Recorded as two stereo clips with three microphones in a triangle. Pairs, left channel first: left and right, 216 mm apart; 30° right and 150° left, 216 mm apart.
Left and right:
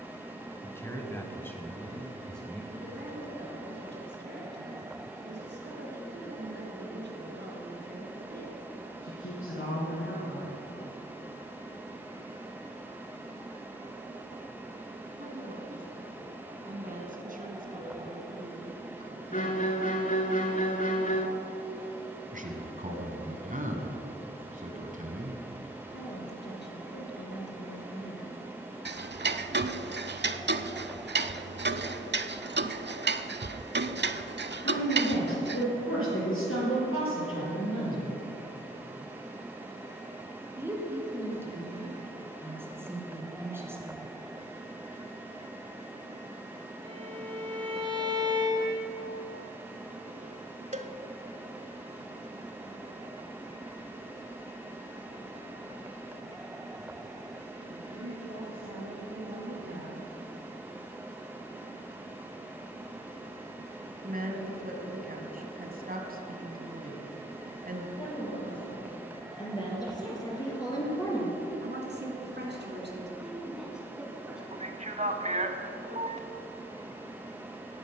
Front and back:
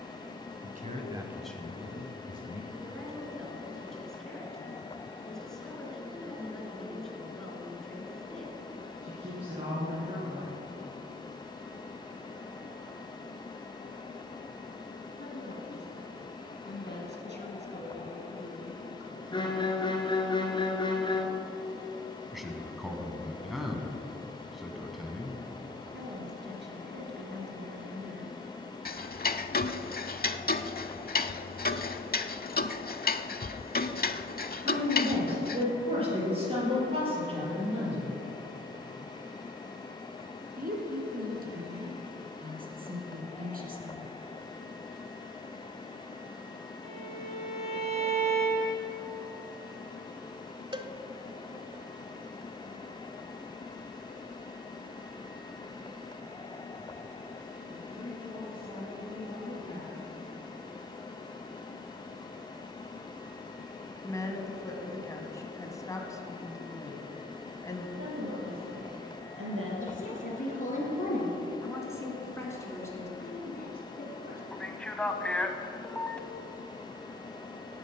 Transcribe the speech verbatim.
Carry that which you know is me. He keeps it all in your life. We should call it Anne, said D'Artagnan. Of course, they would stumble across each other in London. Do you think they will tell you? Asked Cynthia anxiously. The man at the foot of the couch had stopped speaking to the lady, and and then just yes, every Poland morning. I want to see what the French tourists are doing. Speak to Doctor.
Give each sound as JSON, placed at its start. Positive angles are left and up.
{"t": 0.6, "sound": "a man speaking", "azimuth_deg": 165, "distance_m": 1.7}
{"t": 2.7, "sound": "a woman speaking", "azimuth_deg": -120, "distance_m": 3.0}
{"t": 9.0, "sound": "a woman speaking", "azimuth_deg": 90, "distance_m": 3.0}
{"t": 15.2, "sound": "a woman speaking", "azimuth_deg": -50, "distance_m": 2.0}
{"t": 19.3, "sound": "a violin", "azimuth_deg": 35, "distance_m": 1.2}
{"t": 22.3, "sound": "a man speaking", "azimuth_deg": -120, "distance_m": 1.7}
{"t": 25.9, "sound": "a woman speaking", "azimuth_deg": 120, "distance_m": 3.0}
{"t": 28.9, "sound": "ticking", "azimuth_deg": -70, "distance_m": 0.6}
{"t": 34.6, "sound": "a woman speaking", "azimuth_deg": 85, "distance_m": 5.5}
{"t": 40.6, "sound": "a woman speaking", "azimuth_deg": -170, "distance_m": 2.5}
{"t": 46.8, "sound": "a violin", "azimuth_deg": -155, "distance_m": 2.5}
{"t": 50.7, "sound": "a cowbell", "azimuth_deg": -140, "distance_m": 0.6}
{"t": 57.7, "sound": "a woman speaking", "azimuth_deg": -100, "distance_m": 4.5}
{"t": 64.0, "sound": "a woman speaking", "azimuth_deg": -100, "distance_m": 1.6}
{"t": 68.0, "sound": "a woman speaking", "azimuth_deg": 155, "distance_m": 4.5}
{"t": 69.8, "sound": "a woman speaking", "azimuth_deg": 20, "distance_m": 3.0}
{"t": 71.6, "sound": "a woman speaking", "azimuth_deg": -105, "distance_m": 2.5}
{"t": 73.2, "sound": "a woman speaking", "azimuth_deg": -5, "distance_m": 2.0}
{"t": 74.5, "sound": "a man speaking", "azimuth_deg": -110, "distance_m": 1.1}